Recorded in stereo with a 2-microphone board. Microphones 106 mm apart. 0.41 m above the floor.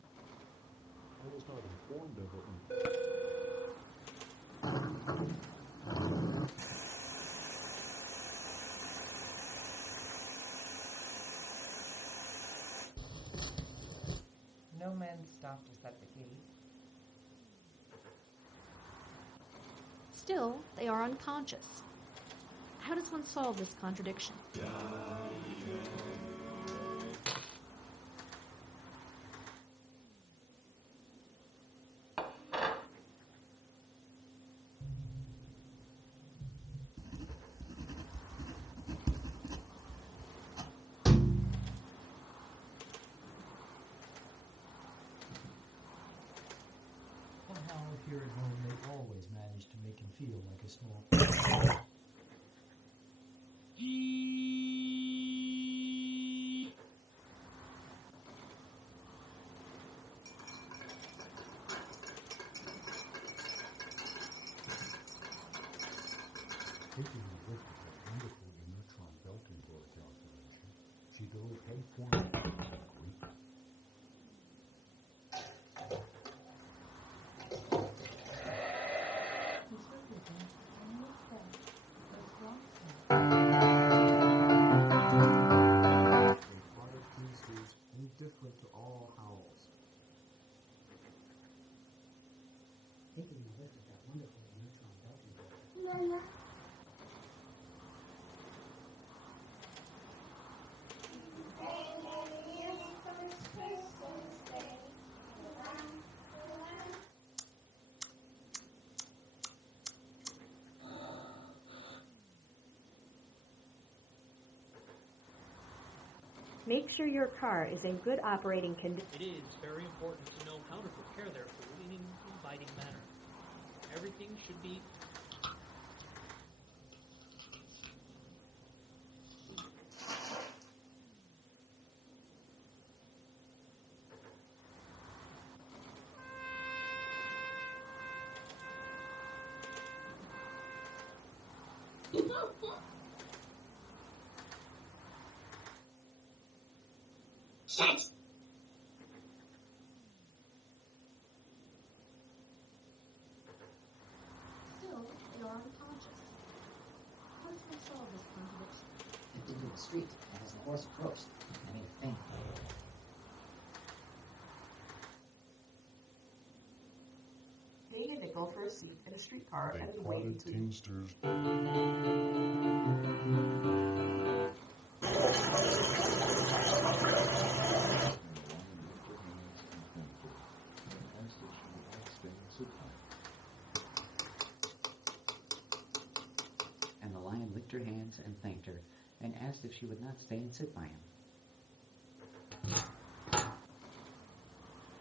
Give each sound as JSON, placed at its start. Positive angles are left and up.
{"t": 1.2, "sound": "a man speaking", "side_deg": -45, "distance_m": 1.5}
{"t": 2.7, "sound": "a phone ringing", "side_deg": 25, "distance_m": 6.0}
{"t": 4.6, "sound": "a sliding door", "side_deg": 35, "distance_m": 0.5}
{"t": 6.6, "sound": "a hiss", "side_deg": 25, "distance_m": 3.0}
{"t": 13.0, "sound": "tearing paper", "side_deg": 45, "distance_m": 1.0}
{"t": 14.7, "sound": "a woman speaking", "side_deg": -10, "distance_m": 2.0}
{"t": 20.1, "sound": "a woman speaking", "side_deg": -10, "distance_m": 0.8}
{"t": 24.5, "sound": "singing", "side_deg": -5, "distance_m": 2.0}
{"t": 27.3, "sound": "dishes clattering", "side_deg": 10, "distance_m": 0.7}
{"t": 32.2, "sound": "dishes clattering", "side_deg": -5, "distance_m": 2.0}
{"t": 34.8, "sound": "an explosion", "side_deg": 60, "distance_m": 3.0}
{"t": 37.0, "sound": "writing", "side_deg": -35, "distance_m": 1.4}
{"t": 41.0, "sound": "a thud", "side_deg": 0, "distance_m": 2.0}
{"t": 47.5, "sound": "a man speaking", "side_deg": -5, "distance_m": 3.0}
{"t": 51.1, "sound": "a splash", "side_deg": 30, "distance_m": 1.6}
{"t": 53.8, "sound": "a phone buzzing", "side_deg": 45, "distance_m": 4.0}
{"t": 60.2, "sound": "cutlery clinking", "side_deg": 35, "distance_m": 3.0}
{"t": 67.0, "sound": "a man speaking", "side_deg": 40, "distance_m": 1.2}
{"t": 72.1, "sound": "a clunk", "side_deg": 20, "distance_m": 1.5}
{"t": 75.3, "sound": "a rattle", "side_deg": 35, "distance_m": 8.0}
{"t": 78.0, "sound": "a hair dryer", "side_deg": 10, "distance_m": 4.0}
{"t": 79.7, "sound": "a woman speaking", "side_deg": 40, "distance_m": 3.5}
{"t": 83.1, "sound": "a piano", "side_deg": 40, "distance_m": 0.6}
{"t": 86.4, "sound": "a man speaking", "side_deg": -30, "distance_m": 3.0}
{"t": 93.2, "sound": "a man speaking", "side_deg": 35, "distance_m": 6.0}
{"t": 95.8, "sound": "a child speaking", "side_deg": 40, "distance_m": 2.0}
{"t": 101.1, "sound": "singing", "side_deg": 30, "distance_m": 8.0}
{"t": 107.4, "sound": "ticking", "side_deg": 0, "distance_m": 1.5}
{"t": 110.8, "sound": "breathing", "side_deg": 60, "distance_m": 2.0}
{"t": 116.7, "sound": "a woman speaking", "side_deg": 20, "distance_m": 1.0}
{"t": 119.1, "sound": "a man speaking", "side_deg": -10, "distance_m": 1.5}
{"t": 124.9, "sound": "chewing", "side_deg": 45, "distance_m": 2.0}
{"t": 129.9, "sound": "crumpling", "side_deg": 35, "distance_m": 5.0}
{"t": 136.1, "sound": "a trumpet", "side_deg": 10, "distance_m": 1.4}
{"t": 142.1, "sound": "a giggle", "side_deg": 65, "distance_m": 3.0}
{"t": 147.7, "sound": "a shout", "side_deg": 10, "distance_m": 2.5}
{"t": 154.7, "sound": "a woman speaking", "side_deg": 40, "distance_m": 3.5}
{"t": 159.3, "sound": "a man speaking", "side_deg": 40, "distance_m": 7.0}
{"t": 162.3, "sound": "an explosion", "side_deg": 85, "distance_m": 4.0}
{"t": 167.9, "sound": "a woman speaking", "side_deg": -25, "distance_m": 4.0}
{"t": 169.7, "sound": "a man speaking", "side_deg": 0, "distance_m": 2.5}
{"t": 171.2, "sound": "a piano", "side_deg": 65, "distance_m": 3.5}
{"t": 175.0, "sound": "dripping", "side_deg": 25, "distance_m": 6.0}
{"t": 178.2, "sound": "a man speaking", "side_deg": 55, "distance_m": 3.5}
{"t": 183.8, "sound": "ticking", "side_deg": 40, "distance_m": 0.8}
{"t": 187.0, "sound": "a man speaking", "side_deg": 10, "distance_m": 3.0}
{"t": 192.5, "sound": "a cupboard door", "side_deg": 10, "distance_m": 1.0}